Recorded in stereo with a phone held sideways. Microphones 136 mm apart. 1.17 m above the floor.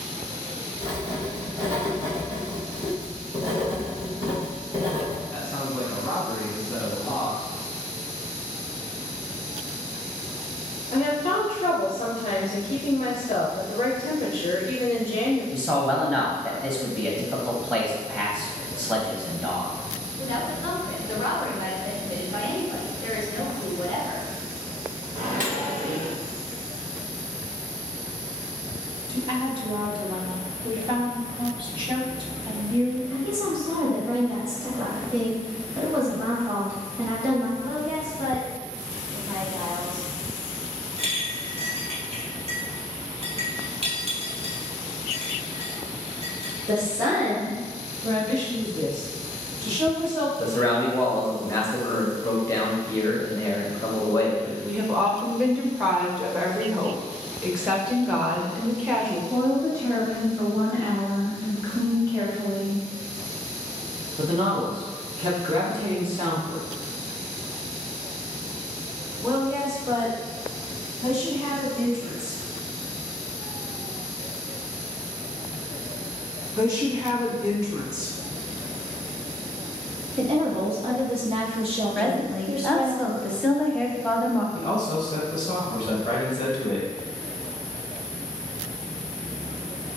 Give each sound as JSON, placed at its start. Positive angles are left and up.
{"t": 0.8, "sound": "writing", "side_deg": -40, "distance_m": 1.7}
{"t": 5.3, "sound": "a man speaking", "side_deg": 15, "distance_m": 0.9}
{"t": 10.9, "sound": "a woman speaking", "side_deg": 60, "distance_m": 0.5}
{"t": 15.5, "sound": "a man speaking", "side_deg": -5, "distance_m": 0.6}
{"t": 20.2, "sound": "a woman speaking", "side_deg": -40, "distance_m": 1.9}
{"t": 25.1, "sound": "a microwave", "side_deg": -75, "distance_m": 0.7}
{"t": 29.1, "sound": "a woman speaking", "side_deg": -35, "distance_m": 0.9}
{"t": 33.1, "sound": "a woman speaking", "side_deg": -15, "distance_m": 0.8}
{"t": 37.6, "sound": "a woman speaking", "side_deg": -55, "distance_m": 1.2}
{"t": 41.0, "sound": "a clink", "side_deg": -50, "distance_m": 0.7}
{"t": 46.7, "sound": "a woman speaking", "side_deg": -30, "distance_m": 1.8}
{"t": 48.0, "sound": "a woman speaking", "side_deg": -60, "distance_m": 1.5}
{"t": 50.4, "sound": "a man speaking", "side_deg": 20, "distance_m": 0.7}
{"t": 54.6, "sound": "a woman speaking", "side_deg": -5, "distance_m": 0.7}
{"t": 59.3, "sound": "a woman speaking", "side_deg": -20, "distance_m": 1.5}
{"t": 64.2, "sound": "a man speaking", "side_deg": -40, "distance_m": 0.7}
{"t": 69.2, "sound": "a woman speaking", "side_deg": -20, "distance_m": 0.9}
{"t": 71.0, "sound": "a woman speaking", "side_deg": -60, "distance_m": 1.3}
{"t": 76.5, "sound": "a woman speaking", "side_deg": -30, "distance_m": 1.0}
{"t": 80.2, "sound": "a woman speaking", "side_deg": -45, "distance_m": 0.5}
{"t": 82.0, "sound": "a woman speaking", "side_deg": 10, "distance_m": 0.6}
{"t": 84.5, "sound": "a man speaking", "side_deg": 30, "distance_m": 0.8}